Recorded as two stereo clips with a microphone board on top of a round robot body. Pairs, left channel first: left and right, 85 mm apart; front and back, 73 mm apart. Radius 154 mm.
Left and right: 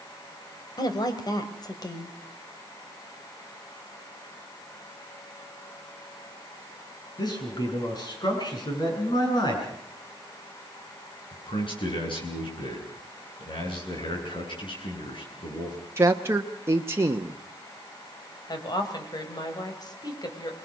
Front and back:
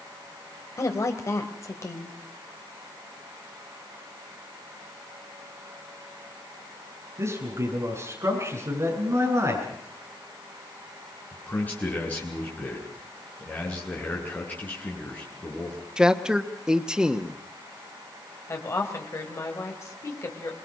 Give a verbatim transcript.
I'd have liked that, said Dan. This will be the most scrumptious event in my life. The prince did as he was bid, and as the hair touched his fingers, the wolf... Chapter eighteen. I've often heard my wife speak of your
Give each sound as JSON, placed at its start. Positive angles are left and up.
{"t": 0.8, "sound": "a woman speaking", "azimuth_deg": 50, "distance_m": 3.0}
{"t": 7.2, "sound": "a man speaking", "azimuth_deg": 130, "distance_m": 6.5}
{"t": 11.3, "sound": "a man speaking", "azimuth_deg": 70, "distance_m": 8.0}
{"t": 16.0, "sound": "a man speaking", "azimuth_deg": -110, "distance_m": 1.4}
{"t": 18.5, "sound": "a woman speaking", "azimuth_deg": 50, "distance_m": 4.0}